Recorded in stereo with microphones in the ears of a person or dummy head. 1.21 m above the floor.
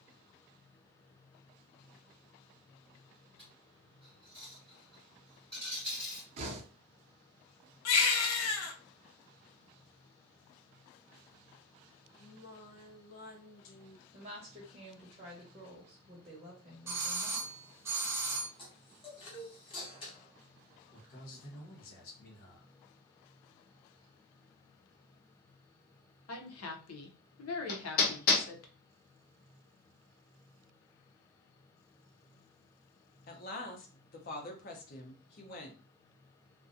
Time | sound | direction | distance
3.4 | a dropped coin | 10° left (ahead or behind) | 1.5 m
6.4 | knocking | 40° right (ahead or behind) | 0.5 m
7.8 | a baby crying | 85° left | 0.6 m
12.2 | singing | 50° left (ahead or behind) | 0.6 m
14.1 | a woman speaking | 35° right (ahead or behind) | 0.8 m
16.9 | a doorbell | 20° right (ahead or behind) | 0.6 m
18.6 | a chime | 25° left (ahead or behind) | 0.8 m
20.9 | a man speaking | 55° left (ahead or behind) | 1.4 m
26.3 | a woman speaking | 80° left | 0.7 m
27.7 | hammering | 50° left (ahead or behind) | 0.7 m
33.3 | a woman speaking | 40° left (ahead or behind) | 0.6 m